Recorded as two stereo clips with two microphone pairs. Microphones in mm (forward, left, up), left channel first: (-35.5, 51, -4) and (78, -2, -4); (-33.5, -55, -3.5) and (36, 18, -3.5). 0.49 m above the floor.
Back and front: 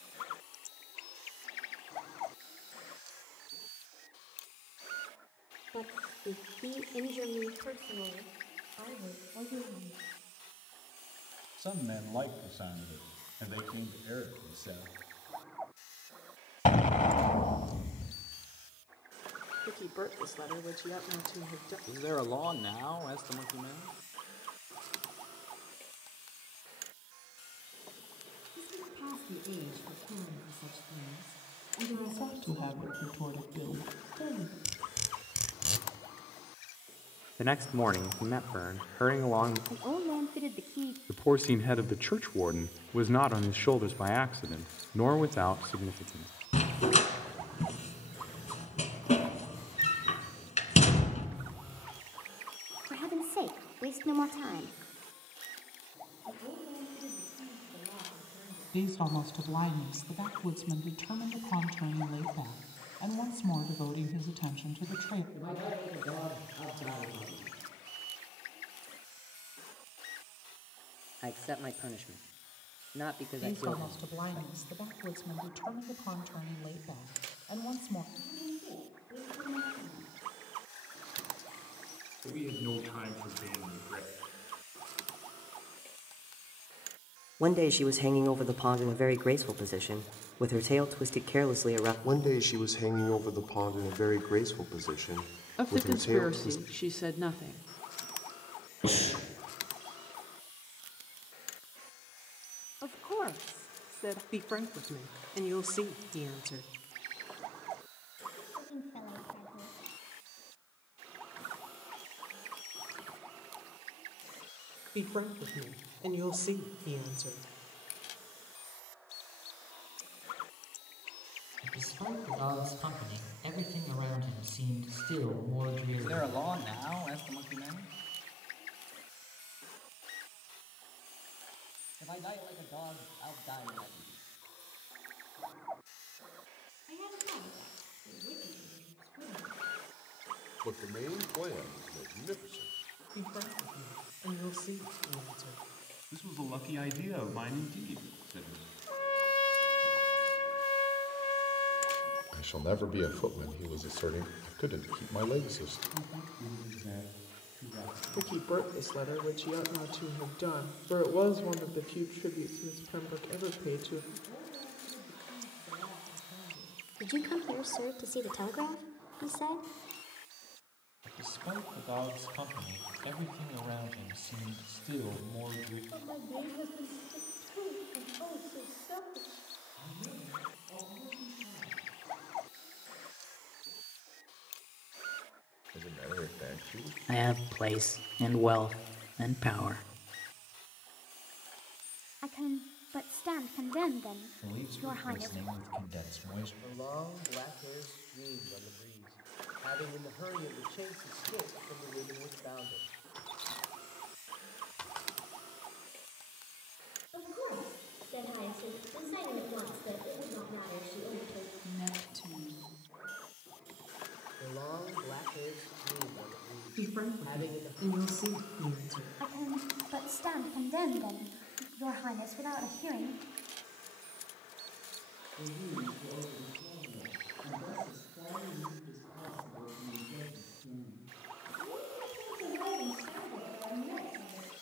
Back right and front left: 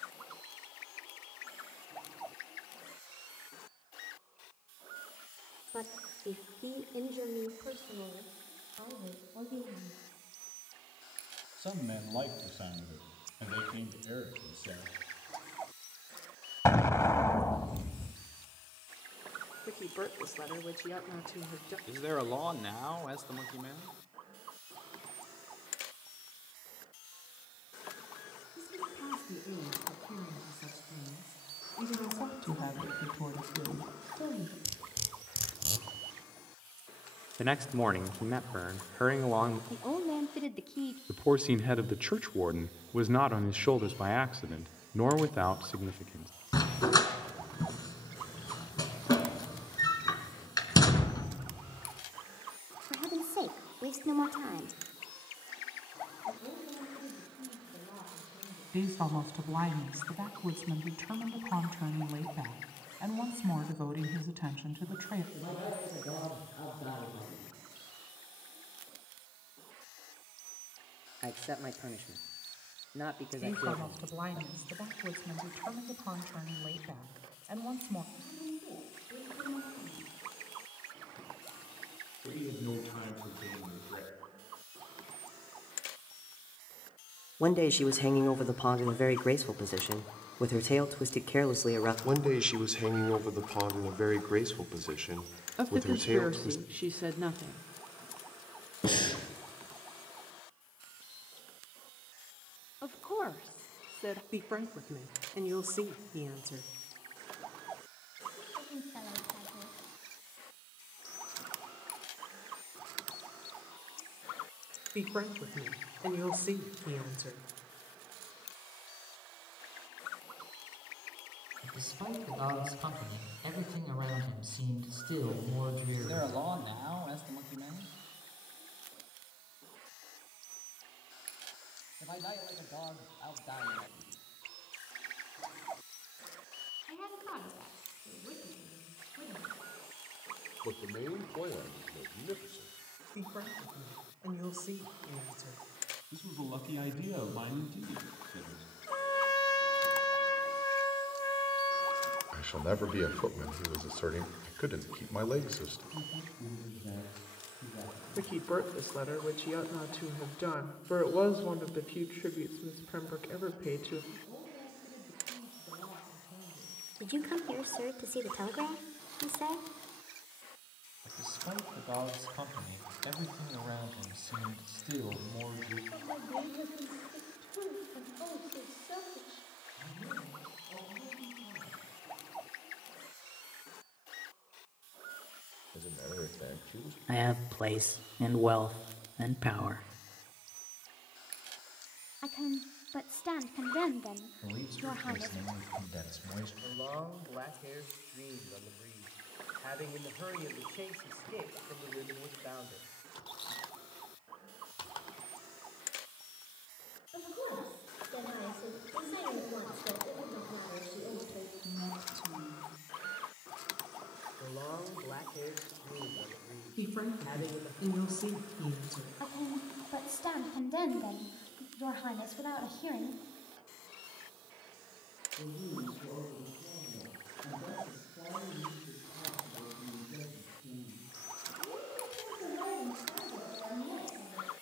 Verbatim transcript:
But if he injure me personally, I will kill him. Some men liked the sound of it, and they came to Eric and said, Vicky burnt this letter, which he ought not to have done. Is there a law now? Asked the Monkey Man. He's been past the age of hearing for such things. Even I thought to have it toward his will. Done. The next morning, he met Vern, hurrying along. The old man fitted the key. The porcine head of the church warden was not on his shoulders by accident, nor without significance. For heaven's sake, waste no more time. Dazed almost to blindness, the backwoodsman determined upon turning late back, and once more devoting his attention to the trail. I accept my punishment. Not because I killed him. Almost to blindness, the backwoodsman determined upon turning late back, and once more. We have no time for vain regret. One day she was hanging over the pond in a very graceful position, with her tail twisted carelessly around. One day she was hanging over the pond in a very graceful position. Of the conspiracy, she said nothing. Of course, said, be frank with me, and you'll see, he answered. Be frank with me, and you'll see, he answered. Despite the dog's company, everything around him seemed still more dreary. Is there a law now? Asked the Monkey Man. If I die like a dog, I'll die like you. I hadn't thought of that. But the main plan is magnificent. Be frank with me, and you'll see, he answered. This was a lucky idea of mine indeed, said Mister I shall never be a footman, he was asserting. I couldn't keep my legs assist. Vicky burnt this letter, which he ought not to have done, for it was one of the few tributes Miss Pembroke ever paid to him. Did you come here, sir, to see the telegraph? He said. Despite the dog's company, everything around him seemed still more dreary. As a matter of fact, she was... I have place and wealth and power. I can but stand condemned then, Your Highness. Condensed moisture. The long black hair streamed on the breeze, having in the hurry of the chase escaped from the ribbon which bound it. Of course, said Hyacinth, deciding at once that it would not matter if she overtook Neptune. The long black hair streamed on the breeze, Be frank having in the and you'll see, he answered. I can but stand condemned then, Your Highness, without a hearing.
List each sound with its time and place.
5.7 s a woman speaking: 145° left, 1.6 m; by 10.0 s 25° left, 4 m
11.6 s a man speaking: 30° left, 2.5 m
16.6 s an explosion: 170° left, 0.8 m
19.7 s a woman speaking: 175° right, 1.4 m
21.9 s a man speaking: 135° left, 0.8 m
28.6 s a woman speaking: 75° right, 4 m
31.9 s a woman speaking: 170° right, 2.5 m
34.6 s cutlery clinking: 55° left, 1.2 m
37.4 s a man speaking: 125° left, 0.7 m
39.7 s a woman speaking: 60° right, 0.7 m
41.1 s a man speaking: 100° left, 0.7 m
46.5 s a dog barking: 175° left, 2 m
52.9 s a woman speaking: 30° left, 1.5 m
56.3 s a woman speaking: 100° right, 8.5 m
58.7 s a woman speaking: 115° left, 3 m
65.3 s a man speaking: 155° right, 6.5 m
71.2 s a man speaking: 40° left, 0.7 m
73.4 s a woman speaking: 115° left, 2 m
78.1 s a woman speaking: 170° right, 7 m
82.2 s a man speaking: 110° right, 5.5 m
87.4 s a man speaking: 80° right, 0.9 m
92.0 s a man speaking: 120° left, 1.3 m
95.6 s a woman speaking: 85° left, 0.9 m
98.8 s breathing: 170° right, 3.5 m
102.8 s a woman speaking: 175° right, 0.7 m
104.3 s a woman speaking: 70° left, 1.1 m
108.4 s a woman speaking: 135° left, 3 m
115.0 s a woman speaking: 20° right, 1.8 m
121.6 s a man speaking: 10° left, 4.5 m
125.9 s a man speaking: 70° left, 3 m
132.0 s a man speaking: 165° right, 2.5 m
136.9 s a woman speaking: 55° right, 5 m
140.6 s a man speaking: 120° right, 1.3 m
143.2 s a woman speaking: 100° left, 2.5 m
146.1 s a man speaking: 60° left, 3.5 m
148.9 s a trumpet: 170° right, 2 m
152.3 s a man speaking: 155° left, 1.8 m
155.9 s a man speaking: 95° right, 4 m
158.2 s a woman speaking: 160° left, 1.6 m
164.1 s a woman speaking: 155° right, 8.5 m
167.0 s a woman speaking: 110° left, 1.7 m
171.1 s a man speaking: 10° left, 2.5 m
175.9 s a woman speaking: 155° right, 2.5 m
179.8 s a man speaking: 90° right, 9 m
185.7 s a man speaking: 125° right, 1.4 m
187.1 s a man speaking: 85° left, 0.8 m
192.2 s a woman speaking: 80° right, 0.7 m
194.4 s a man speaking: 175° right, 3 m
196.6 s a man speaking: 110° left, 1.9 m
203.2 s a squeak: 125° right, 1.1 m
207.1 s a woman speaking: 165° right, 9 m
211.6 s a woman speaking: 65° left, 4.5 m
214.4 s a man speaking: 165° right, 2 m
216.8 s a woman speaking: 90° right, 5 m
219.2 s a woman speaking: 90° right, 3 m
225.4 s a woman speaking: 90° right, 8.5 m
231.6 s a woman speaking: 90° right, 8 m